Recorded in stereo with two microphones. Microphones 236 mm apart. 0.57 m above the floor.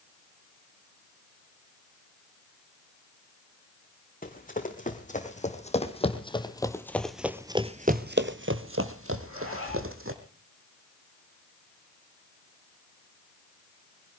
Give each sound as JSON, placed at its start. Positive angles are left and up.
{"t": 4.2, "sound": "running footsteps", "side_deg": 35, "distance_m": 3.0}
{"t": 9.2, "sound": "a zipper", "side_deg": -75, "distance_m": 8.5}